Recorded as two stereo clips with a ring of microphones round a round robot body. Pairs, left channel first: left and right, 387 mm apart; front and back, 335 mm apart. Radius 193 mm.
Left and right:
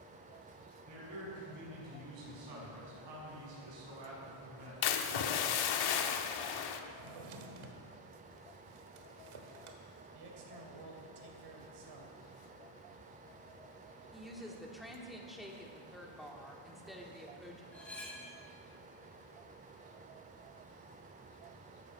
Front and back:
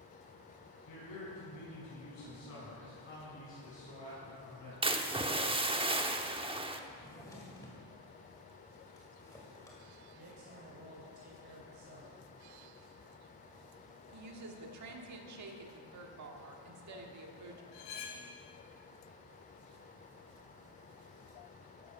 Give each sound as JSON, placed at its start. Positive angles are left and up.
{"t": 0.9, "sound": "a man speaking", "azimuth_deg": -40, "distance_m": 6.5}
{"t": 4.8, "sound": "a splash", "azimuth_deg": 105, "distance_m": 1.1}
{"t": 6.9, "sound": "a drawer", "azimuth_deg": -80, "distance_m": 1.5}
{"t": 10.1, "sound": "a man speaking", "azimuth_deg": -115, "distance_m": 2.5}
{"t": 14.1, "sound": "a woman speaking", "azimuth_deg": 180, "distance_m": 1.6}
{"t": 17.7, "sound": "cutlery clinking", "azimuth_deg": 5, "distance_m": 2.0}